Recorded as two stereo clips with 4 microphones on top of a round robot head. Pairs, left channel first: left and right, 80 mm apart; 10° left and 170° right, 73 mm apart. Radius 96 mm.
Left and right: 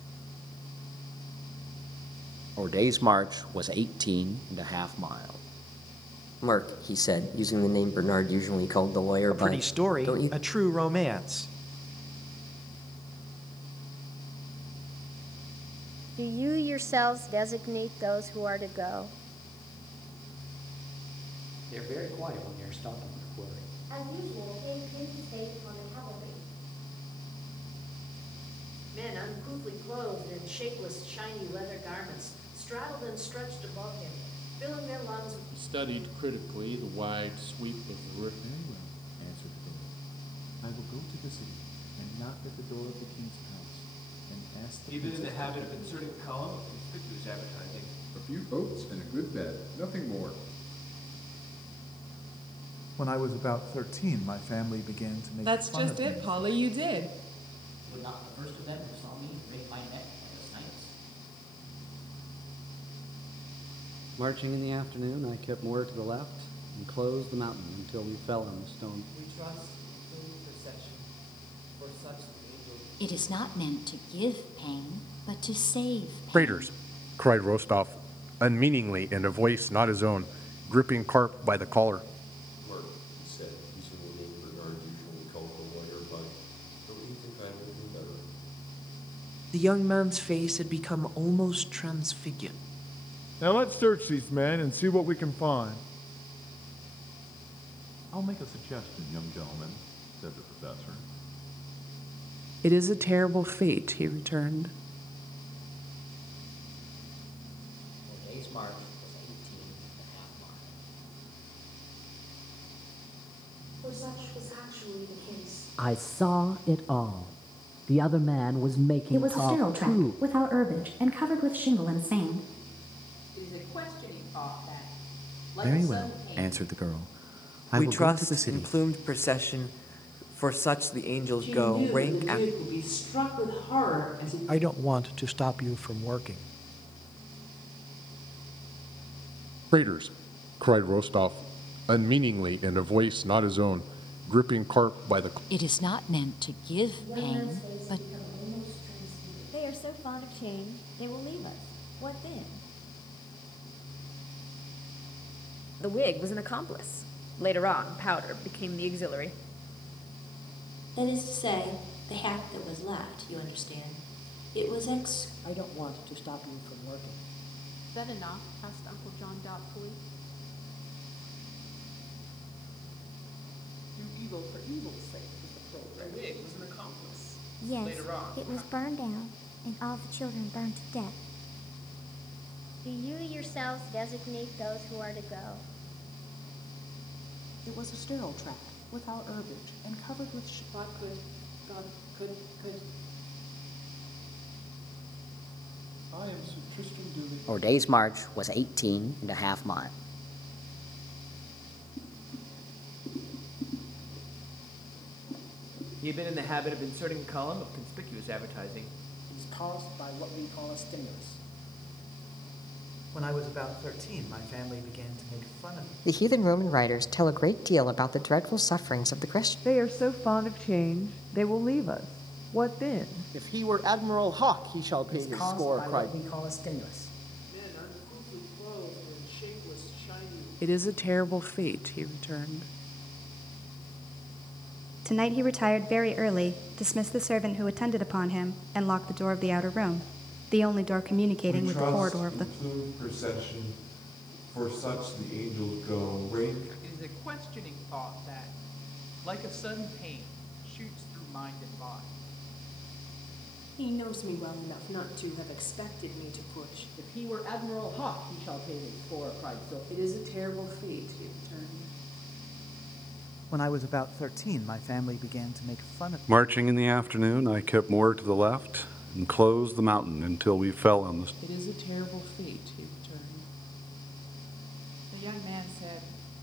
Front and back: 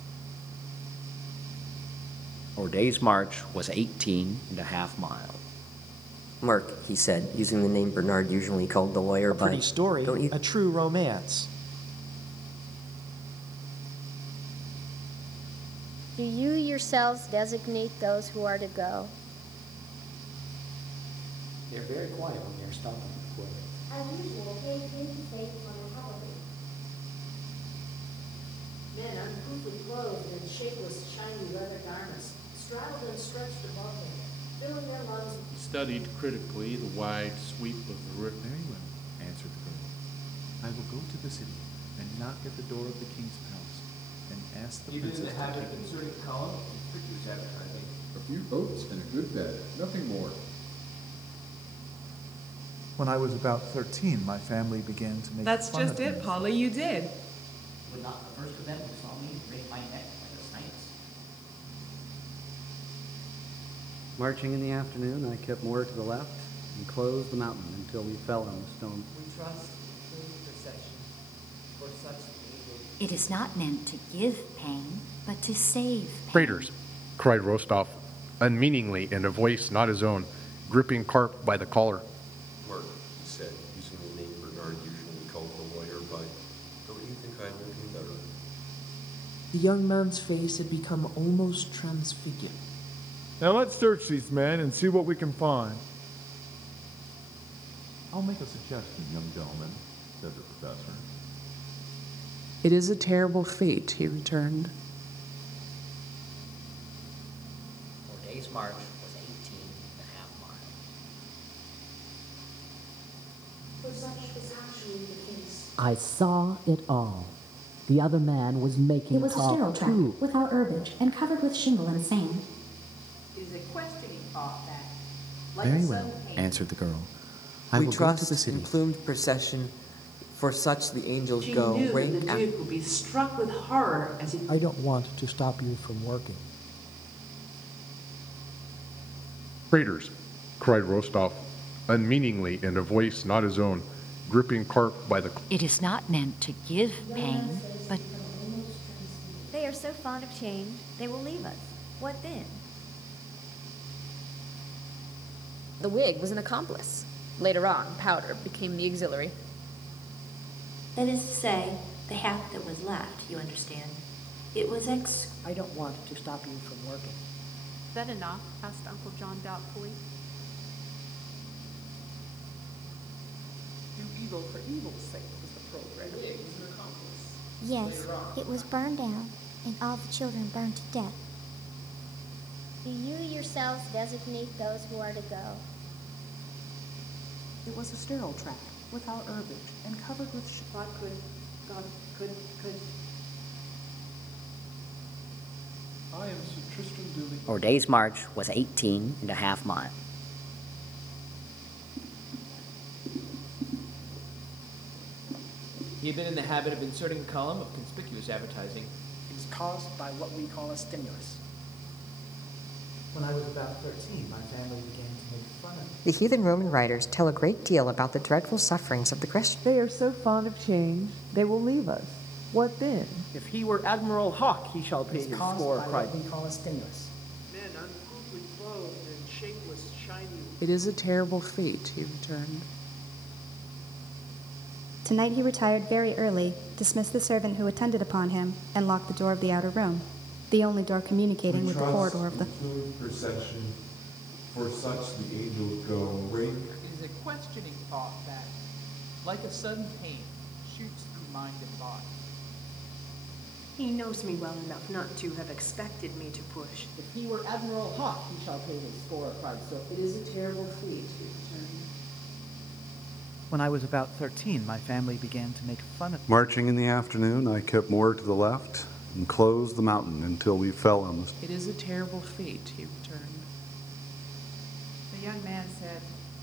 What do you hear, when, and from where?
2.6 s a man speaking: 40° right, 0.9 m; by 5.4 s 140° right, 1.1 m
6.4 s a man speaking: 60° left, 1.3 m
9.3 s a man speaking: 175° right, 0.9 m
16.2 s a woman speaking: 140° right, 0.6 m
21.7 s a man speaking: 170° right, 3.5 m
23.9 s a woman speaking: 45° right, 6 m
28.9 s a woman speaking: 10° right, 5.5 m
35.5 s a man speaking: 85° right, 1.6 m
38.4 s a man speaking: 100° left, 1.6 m
44.9 s a man speaking: 20° left, 9 m
48.1 s a man speaking: 175° left, 3 m
53.0 s a man speaking: 145° left, 1.5 m
55.5 s a woman speaking: 85° right, 1.9 m
57.9 s a man speaking: 115° right, 7 m
64.2 s a man speaking: 110° right, 0.7 m
69.1 s a man speaking: 120° right, 4.5 m
73.0 s a woman speaking: 70° left, 1.9 m
76.3 s a man speaking: 120° right, 0.5 m
82.6 s a man speaking: 90° left, 5 m
89.5 s a woman speaking: 5° right, 1.2 m
93.4 s a man speaking: 145° left, 0.6 m
98.1 s a man speaking: 170° right, 1.4 m
102.6 s a woman speaking: 145° right, 0.7 m
108.1 s a man speaking: 105° left, 4.5 m
113.8 s a woman speaking: 50° right, 5 m
115.8 s a man speaking: straight behind, 0.5 m
119.1 s a woman speaking: 160° right, 2.5 m
123.4 s a woman speaking: 55° left, 3.5 m
125.6 s a man speaking: 145° right, 0.9 m
127.8 s a man speaking: 35° left, 1.2 m
131.4 s a woman speaking: 105° left, 4.5 m
134.5 s a man speaking: straight ahead, 0.6 m
139.7 s a man speaking: 70° right, 0.5 m
145.5 s a woman speaking: 80° left, 0.6 m
147.0 s a woman speaking: 65° right, 6.5 m
149.5 s a woman speaking: 95° left, 1.3 m
155.8 s a woman speaking: 155° left, 1.0 m
161.0 s a woman speaking: 75° left, 3.5 m
165.4 s a man speaking: 75° left, 2 m
167.9 s a woman speaking: 130° left, 2 m
174.0 s a woman speaking: 145° left, 2.5 m
175.9 s a woman speaking: straight ahead, 7 m
177.6 s a woman speaking: 155° left, 0.8 m
182.8 s a woman speaking: 170° left, 1.4 m
187.7 s a woman speaking: 55° left, 2 m
190.7 s a woman speaking: 120° right, 3 m
196.1 s a man speaking: 80° right, 3.5 m
197.5 s a man speaking: 60° left, 0.8 m
202.0 s boiling: 150° left, 2.5 m
206.0 s a man speaking: 155° right, 1.4 m
209.3 s a man speaking: 90° left, 2.5 m
213.1 s a man speaking: 5° left, 4 m
216.1 s a man speaking: 55° left, 0.8 m
219.7 s a woman speaking: 170° left, 0.6 m
223.3 s a man speaking: 55° right, 1.1 m
225.1 s a man speaking: 40° left, 2 m
227.5 s a woman speaking: 80° left, 4.5 m
230.6 s a woman speaking: 30° left, 0.7 m
235.1 s a woman speaking: 170° right, 0.7 m
241.5 s a man speaking: 30° left, 6 m
246.8 s a woman speaking: 175° left, 2.5 m
253.8 s a woman speaking: 80° left, 3 m
257.0 s a man speaking: 170° left, 2.5 m
259.9 s a woman speaking: 35° right, 4 m
263.5 s a man speaking: 70° left, 0.7 m
266.3 s a man speaking: 30° right, 0.6 m
271.4 s a woman speaking: 95° left, 1.7 m
275.1 s a woman speaking: 110° right, 1.9 m